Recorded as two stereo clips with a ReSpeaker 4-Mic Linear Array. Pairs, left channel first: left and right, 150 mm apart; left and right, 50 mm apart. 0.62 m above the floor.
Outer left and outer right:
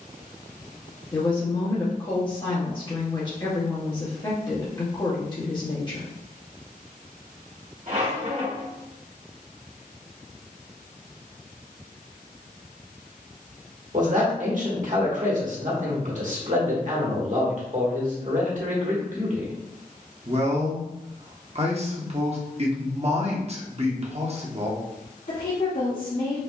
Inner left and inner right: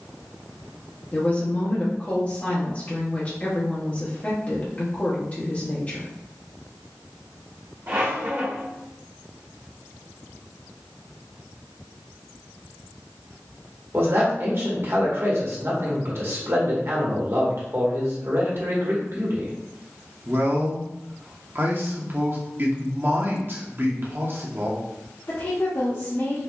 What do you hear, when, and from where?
1.1 s a woman speaking: 30° left (ahead or behind), 1.1 m
7.9 s a squeak: 45° right (ahead or behind), 1.3 m
13.9 s a man speaking: 55° right (ahead or behind), 1.5 m
20.2 s a man speaking: 45° right (ahead or behind), 1.1 m
25.3 s a woman speaking: 60° left (ahead or behind), 1.1 m